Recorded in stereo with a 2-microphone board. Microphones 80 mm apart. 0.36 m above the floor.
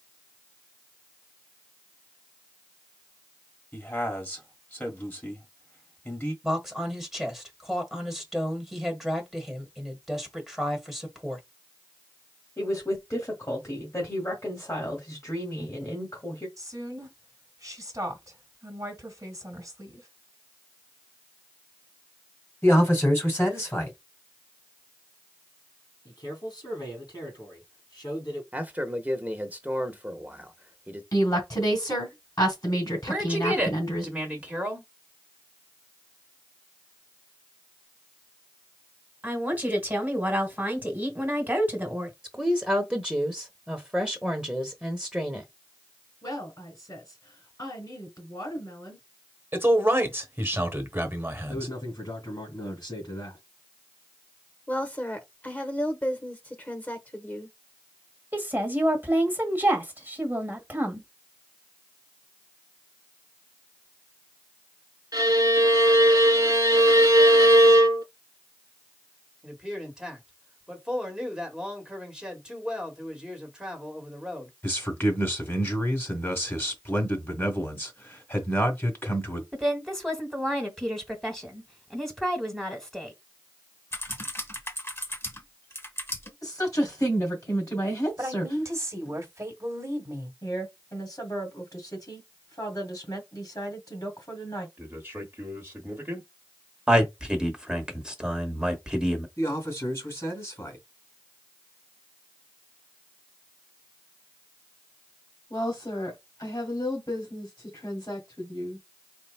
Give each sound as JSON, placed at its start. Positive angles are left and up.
{"t": 3.7, "sound": "a man speaking", "side_deg": 25, "distance_m": 1.4}
{"t": 6.4, "sound": "a woman speaking", "side_deg": 0, "distance_m": 1.4}
{"t": 12.6, "sound": "a woman speaking", "side_deg": 40, "distance_m": 1.6}
{"t": 16.6, "sound": "a woman speaking", "side_deg": -45, "distance_m": 1.8}
{"t": 22.6, "sound": "a man speaking", "side_deg": 30, "distance_m": 2.5}
{"t": 26.1, "sound": "a man speaking", "side_deg": 60, "distance_m": 3.0}
{"t": 28.5, "sound": "a man speaking", "side_deg": -20, "distance_m": 0.8}
{"t": 31.1, "sound": "a woman speaking", "side_deg": 55, "distance_m": 3.0}
{"t": 33.1, "sound": "a woman speaking", "side_deg": -20, "distance_m": 1.5}
{"t": 39.2, "sound": "a woman speaking", "side_deg": -25, "distance_m": 1.5}
{"t": 42.2, "sound": "a woman speaking", "side_deg": -10, "distance_m": 0.9}
{"t": 46.2, "sound": "a woman speaking", "side_deg": 45, "distance_m": 3.0}
{"t": 49.5, "sound": "a man speaking", "side_deg": -30, "distance_m": 1.0}
{"t": 51.5, "sound": "a man speaking", "side_deg": 60, "distance_m": 2.5}
{"t": 54.7, "sound": "a woman speaking", "side_deg": 20, "distance_m": 0.9}
{"t": 58.3, "sound": "a woman speaking", "side_deg": -25, "distance_m": 1.4}
{"t": 65.1, "sound": "a violin", "side_deg": -60, "distance_m": 0.6}
{"t": 69.4, "sound": "a man speaking", "side_deg": -10, "distance_m": 1.5}
{"t": 74.6, "sound": "a man speaking", "side_deg": 25, "distance_m": 1.9}
{"t": 79.5, "sound": "a woman speaking", "side_deg": -5, "distance_m": 0.9}
{"t": 83.9, "sound": "typing on a keyboard", "side_deg": 30, "distance_m": 0.9}
{"t": 86.4, "sound": "a woman speaking", "side_deg": 45, "distance_m": 2.5}
{"t": 88.2, "sound": "a woman speaking", "side_deg": -40, "distance_m": 1.7}
{"t": 90.4, "sound": "a woman speaking", "side_deg": 50, "distance_m": 2.5}
{"t": 94.8, "sound": "a man speaking", "side_deg": -25, "distance_m": 1.3}
{"t": 96.9, "sound": "a man speaking", "side_deg": -10, "distance_m": 1.2}
{"t": 99.4, "sound": "a man speaking", "side_deg": 40, "distance_m": 3.0}
{"t": 105.5, "sound": "a woman speaking", "side_deg": 40, "distance_m": 2.0}